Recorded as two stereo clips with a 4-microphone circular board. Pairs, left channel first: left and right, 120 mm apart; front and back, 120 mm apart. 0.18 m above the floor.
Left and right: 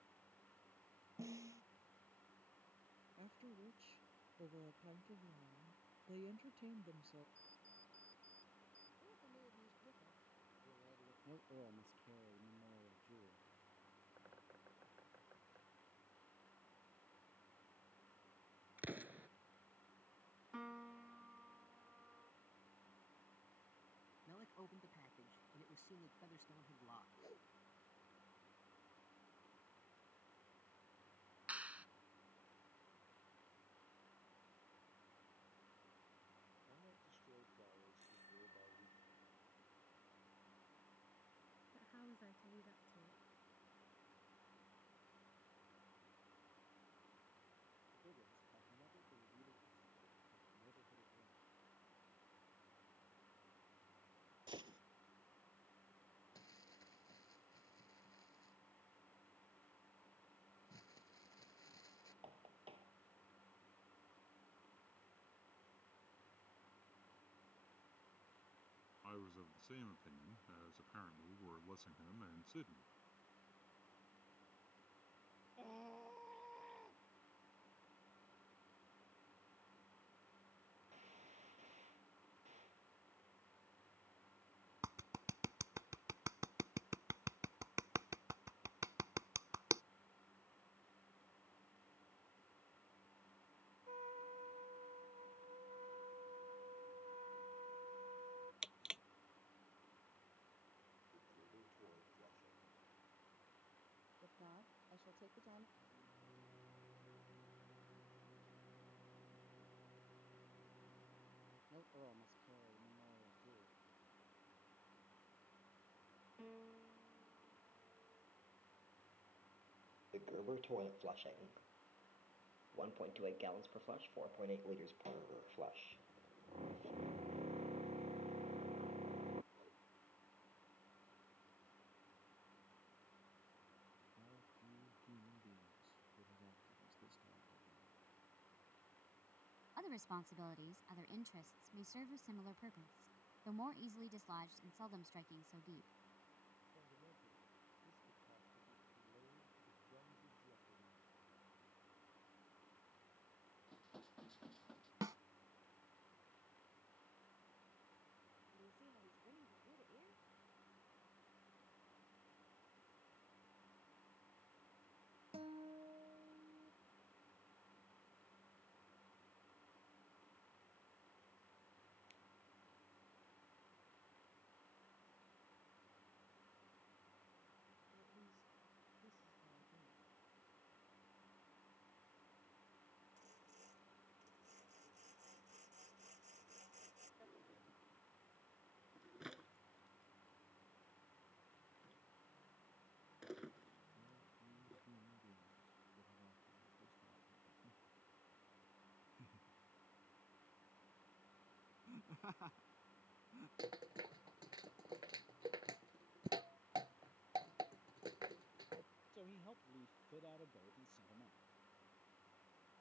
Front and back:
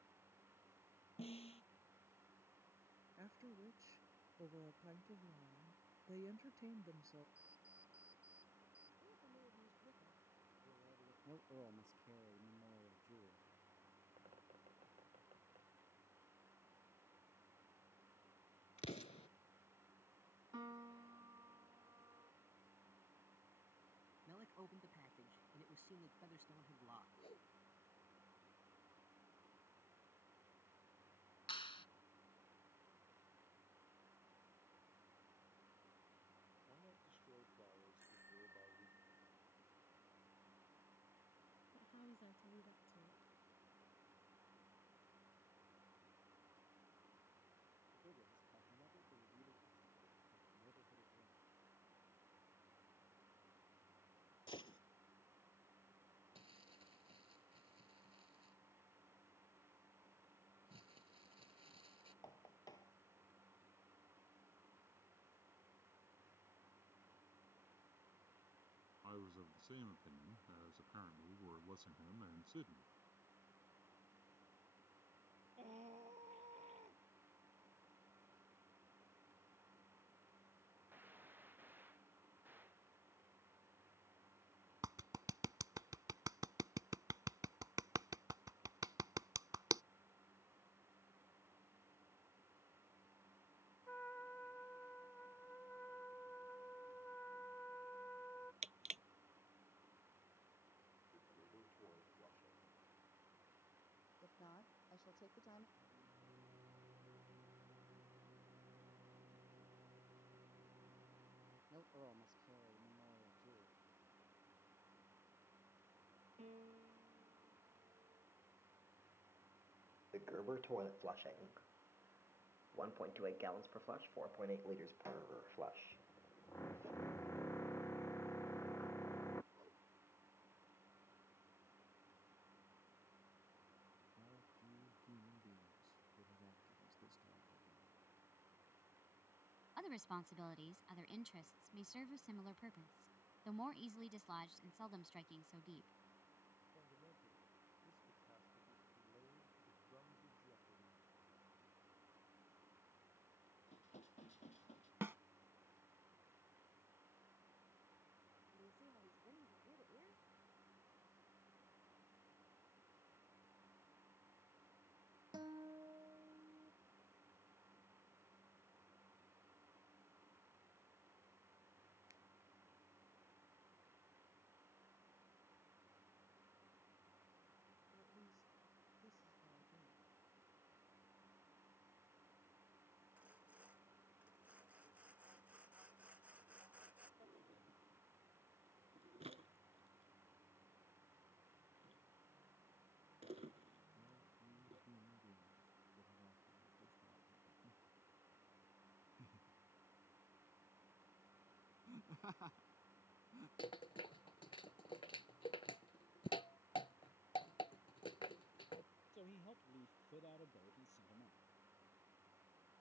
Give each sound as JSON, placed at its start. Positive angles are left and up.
{"t": 1.2, "sound": "a snare drum", "azimuth_deg": -25}
{"t": 3.2, "sound": "a woman speaking", "azimuth_deg": -120}
{"t": 7.3, "sound": "an alarm clock", "azimuth_deg": -100}
{"t": 9.0, "sound": "a man speaking", "azimuth_deg": 175}
{"t": 11.2, "sound": "a man speaking", "azimuth_deg": -115}
{"t": 14.2, "sound": "a bird", "azimuth_deg": -155}
{"t": 18.8, "sound": "an explosion", "azimuth_deg": -15}
{"t": 20.5, "sound": "a piano", "azimuth_deg": -170}
{"t": 24.3, "sound": "a man speaking", "azimuth_deg": 135}
{"t": 27.2, "sound": "a whoosh", "azimuth_deg": 35}
{"t": 31.5, "sound": "a clap", "azimuth_deg": -15}
{"t": 36.7, "sound": "a man speaking", "azimuth_deg": -100}
{"t": 38.0, "sound": "a bicycle bell", "azimuth_deg": -110}
{"t": 41.7, "sound": "a woman speaking", "azimuth_deg": 15}
{"t": 47.9, "sound": "a man speaking", "azimuth_deg": -130}
{"t": 54.5, "sound": "a gunshot", "azimuth_deg": -45}
{"t": 56.4, "sound": "crumpling", "azimuth_deg": 150}
{"t": 62.2, "sound": "knocking", "azimuth_deg": -55}
{"t": 69.0, "sound": "a man speaking", "azimuth_deg": 170}
{"t": 75.6, "sound": "a scream", "azimuth_deg": 175}
{"t": 80.9, "sound": "a gunshot", "azimuth_deg": -105}
{"t": 84.8, "sound": "a clap", "azimuth_deg": -140}
{"t": 93.9, "sound": "a trumpet", "azimuth_deg": -75}
{"t": 98.6, "sound": "crushing", "azimuth_deg": -175}
{"t": 101.1, "sound": "a toilet flushing", "azimuth_deg": -75}
{"t": 104.2, "sound": "a woman speaking", "azimuth_deg": -55}
{"t": 105.8, "sound": "a microwave", "azimuth_deg": -165}
{"t": 111.7, "sound": "a man speaking", "azimuth_deg": -125}
{"t": 116.4, "sound": "a piano", "azimuth_deg": -170}
{"t": 120.1, "sound": "a toilet flushing", "azimuth_deg": -110}
{"t": 125.9, "sound": "a drill", "azimuth_deg": -65}
{"t": 129.5, "sound": "a whoosh", "azimuth_deg": -120}
{"t": 134.2, "sound": "a man speaking", "azimuth_deg": -125}
{"t": 139.8, "sound": "a woman speaking", "azimuth_deg": -100}
{"t": 146.7, "sound": "a man speaking", "azimuth_deg": -95}
{"t": 153.7, "sound": "dishes clattering", "azimuth_deg": 5}
{"t": 155.0, "sound": "a snare drum", "azimuth_deg": -125}
{"t": 158.5, "sound": "a woman speaking", "azimuth_deg": -115}
{"t": 165.3, "sound": "a guitar", "azimuth_deg": -125}
{"t": 172.1, "sound": "a finger snap", "azimuth_deg": -115}
{"t": 177.9, "sound": "a woman speaking", "azimuth_deg": -90}
{"t": 183.2, "sound": "sawing", "azimuth_deg": -100}
{"t": 187.2, "sound": "a drawer", "azimuth_deg": -175}
{"t": 193.9, "sound": "a man speaking", "azimuth_deg": -110}
{"t": 197.6, "sound": "laughter", "azimuth_deg": -140}
{"t": 203.6, "sound": "a rattle", "azimuth_deg": -40}
{"t": 209.1, "sound": "a man speaking", "azimuth_deg": 5}